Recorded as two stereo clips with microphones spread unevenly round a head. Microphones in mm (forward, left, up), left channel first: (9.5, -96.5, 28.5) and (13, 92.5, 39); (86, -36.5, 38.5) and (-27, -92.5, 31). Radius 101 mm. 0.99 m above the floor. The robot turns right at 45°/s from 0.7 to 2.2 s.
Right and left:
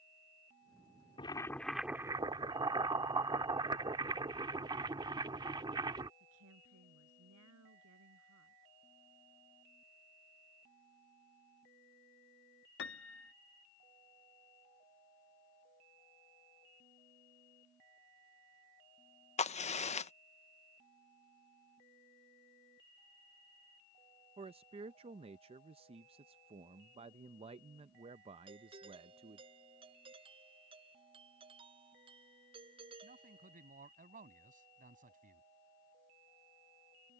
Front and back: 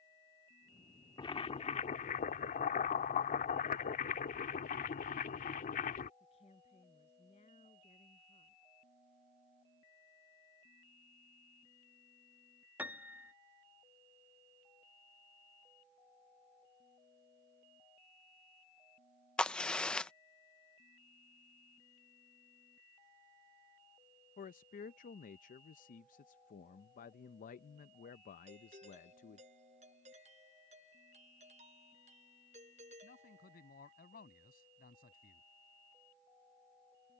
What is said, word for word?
For a spiritual nature receives its form by the enlightenment whereby it is led to it. Nothing could be more erroneous than such views.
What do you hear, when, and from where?
1.2 s boiling: 25° right; by 6.1 s 20° left
6.2 s a woman speaking: 85° left
12.8 s a piano: 80° right
19.4 s a crack: 60° right
24.4 s a man speaking: 25° left
28.5 s a doorbell: 155° left
33.0 s a man speaking: 40° left